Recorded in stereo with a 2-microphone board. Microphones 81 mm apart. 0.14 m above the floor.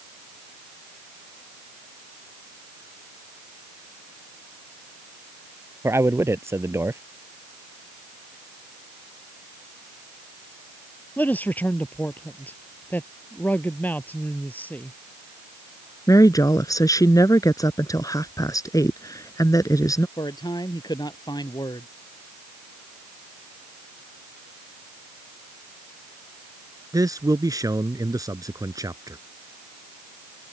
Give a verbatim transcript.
"For I would wit it," said the dwarf. "Let us return to Portland, that rugged mountain in the sea." Mary Jolliffe says she never gets up until half past eight, and that it is not... For a time he could not find words. This will be shown in the subsequent chapter.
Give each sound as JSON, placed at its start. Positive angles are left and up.
{"t": 5.8, "sound": "a man speaking", "side_deg": -35}
{"t": 11.2, "sound": "a man speaking", "side_deg": 20}
{"t": 16.1, "sound": "a woman speaking", "side_deg": 45}
{"t": 20.2, "sound": "a man speaking", "side_deg": 60}
{"t": 26.9, "sound": "a man speaking", "side_deg": -45}